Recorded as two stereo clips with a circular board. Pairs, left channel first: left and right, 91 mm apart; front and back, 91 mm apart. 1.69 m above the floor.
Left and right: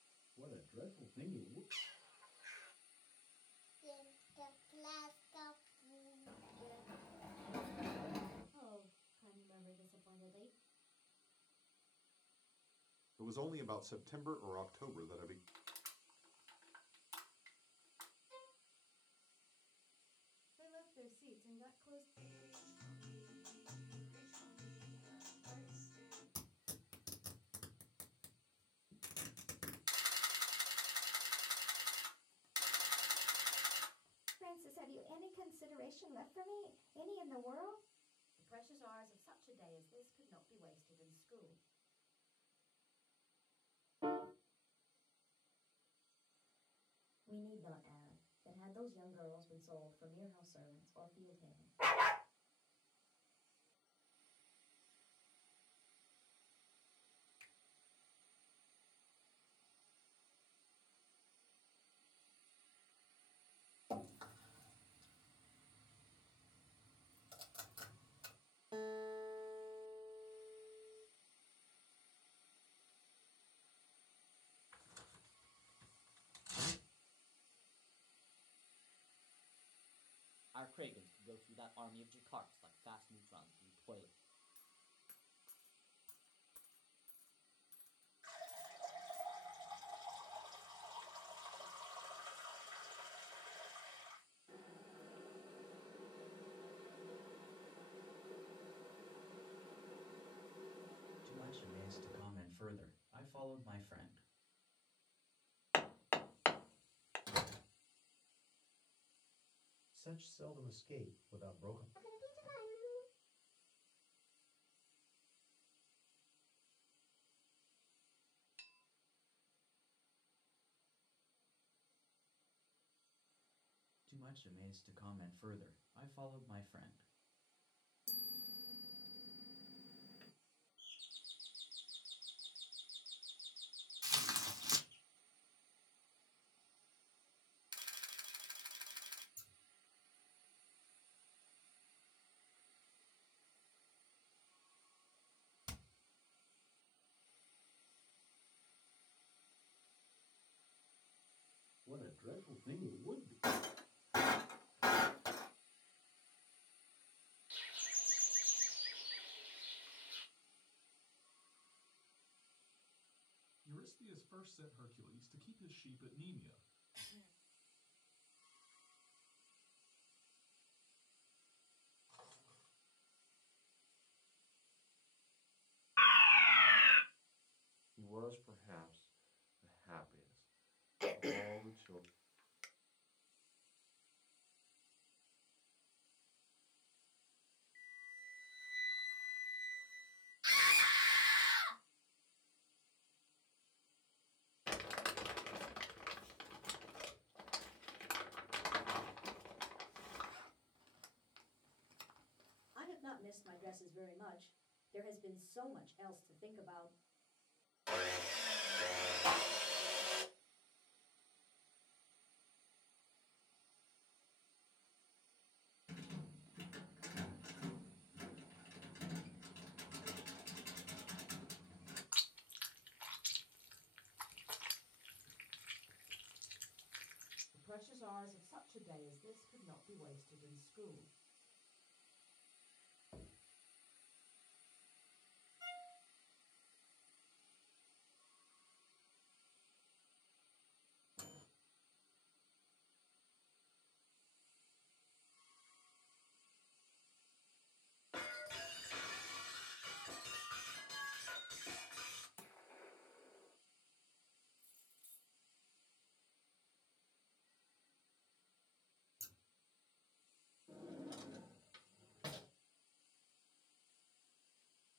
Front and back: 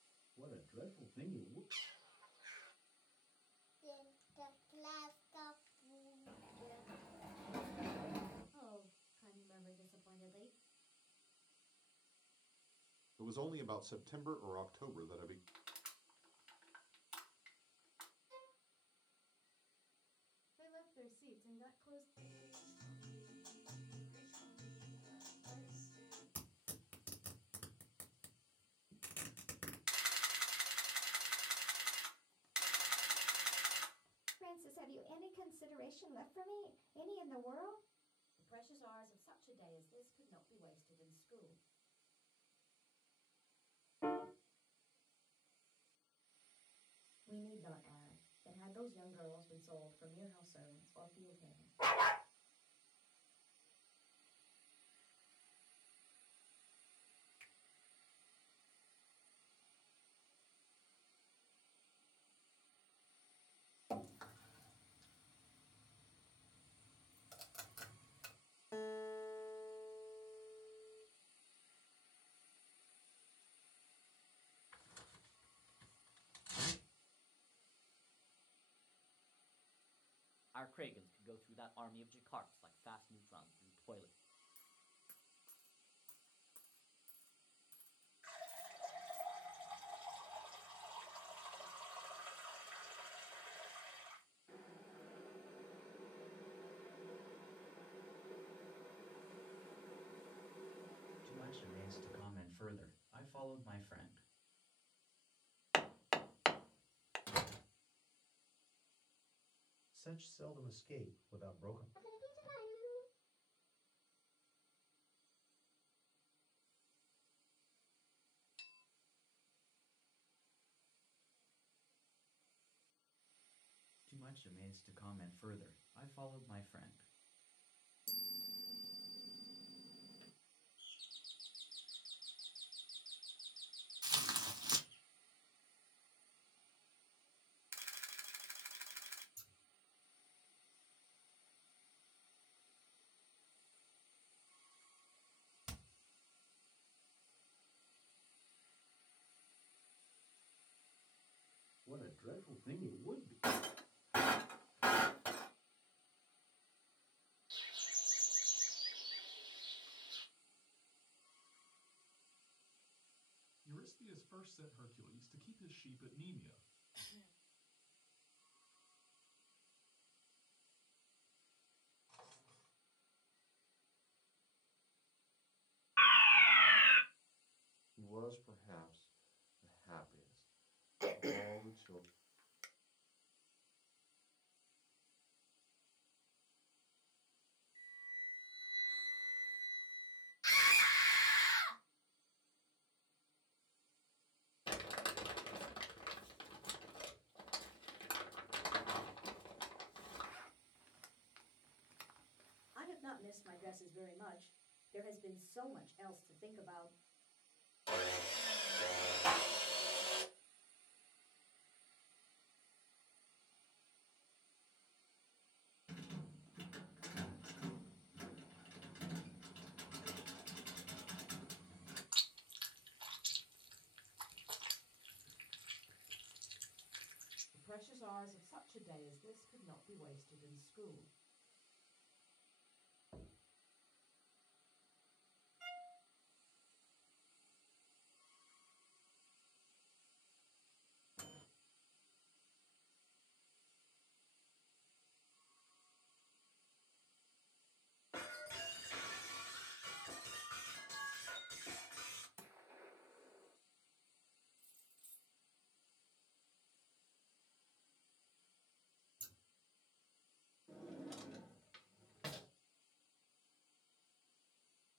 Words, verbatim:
What a dreadful thing to whoop. In the glass of water. Oh, honey, remember disappointedly. It was only about September or October that I be. They left their seats and got close. Francis, have you any consideration left for me? Any in the world? The precious hours of such a day as this could not be wasted in school. We need not add that had those young girls been sold for mere house servants or field hands, our Kragans could go through that army of Jakarts like fast neutrons through toilet. Too much remains to comment further. I followed my friend. Such seldom escape without broken. Too much remains to comment further. I followed my friend. What a dreadful thing it would be. Eurystheus first sent Hercules to keep his sheep at Nemea. He was perhaps the happiest. All the children. I have not missed my dresses very much. There has been so much else to think about. Precious hours of such a day as this could not be wasted in school.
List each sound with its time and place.
0.4 s a man speaking: 90° right, 2 m
1.7 s a bird: 140° right, 0.9 m
3.8 s singing: 55° left, 1.1 m
6.3 s running footsteps: 60° left, 1.9 m; by 8.4 s 160° right, 1.7 m
8.5 s a woman speaking: 90° right, 1.1 m
13.2 s a man speaking: 140° right, 0.6 m
15.5 s crushing: 105° right, 1.8 m
18.3 s a violin: 155° right, 1.1 m
20.6 s a woman speaking: 45° right, 1.4 m
22.2 s a guitar: 10° right, 2.0 m
26.4 s tearing paper: 65° left, 1.1 m
29.9 s a camera shutter: 100° right, 1.0 m
34.4 s a woman speaking: 40° right, 1.3 m
38.4 s a woman speaking: 15° right, 1.5 m
44.0 s a piano: 65° right, 0.6 m
47.3 s a woman speaking: 90° right, 2.0 m
51.8 s a dog barking: 15° right, 1.7 m
57.4 s a finger snap: 100° right, 1.9 m
63.9 s dripping: 90° right, 1.4 m
68.7 s a guitar: 65° right, 0.6 m
74.7 s tearing paper: 65° right, 2 m
80.5 s a man speaking: 75° right, 0.6 m
84.5 s a dropped coin: 15° right, 1.0 m
88.2 s a running tap: 105° right, 1.7 m
94.5 s boiling: 75° right, 2 m
101.2 s a man speaking: 80° right, 2 m
105.7 s hammering: 85° left, 0.5 m
107.3 s a door slam: 65° right, 1.5 m
109.9 s a man speaking: 85° right, 2 m
112.0 s singing: 40° left, 0.5 m
118.6 s a bell: 20° right, 0.6 m
124.1 s a man speaking: 65° right, 0.8 m
128.1 s a chime: 15° left, 0.6 m
130.8 s a doorbell: 30° left, 1.3 m
134.0 s tearing paper: 135° right, 0.7 m
137.7 s a camera shutter: 120° right, 0.6 m
139.4 s scissors: 50° right, 1.5 m
145.7 s hammering: 95° right, 2 m
151.9 s a man speaking: 60° right, 1.3 m
153.4 s breaking glass: 60° left, 1.3 m
157.5 s a bird: 160° right, 0.6 m
163.7 s a man speaking: 80° right, 2.5 m
166.9 s a cough: 45° right, 1.3 m
172.1 s a drawer: 85° right, 2.5 m
176.0 s a fire alarm: 55° left, 0.5 m
178.0 s a man speaking: 25° right, 0.9 m
181.0 s throat clearing: 170° right, 0.6 m
187.8 s a flute: 5° left, 1.3 m
190.4 s a scream: 50° right, 1.1 m
194.7 s crumpling: 10° left, 1.1 m
200.2 s a zipper: 105° right, 0.7 m
202.8 s a woman speaking: 105° right, 1.6 m
207.9 s sawing: 10° right, 1.2 m
209.2 s a clap: 95° right, 2 m
215.9 s a rattle: 120° right, 1.7 m
222.1 s chewing: 160° right, 0.6 m
227.5 s a woman speaking: 55° right, 1.5 m
233.1 s a thud: 155° left, 1.0 m
235.6 s a violin: 90° right, 2.5 m
241.2 s a microwave: 75° right, 0.8 m
248.1 s breaking glass: 20° left, 1.6 m
252.4 s a gunshot: 140° left, 0.9 m
254.6 s keys jangling: 20° right, 1.5 m
259.2 s scissors: 145° right, 0.8 m
260.7 s a drawer: 90° right, 1.2 m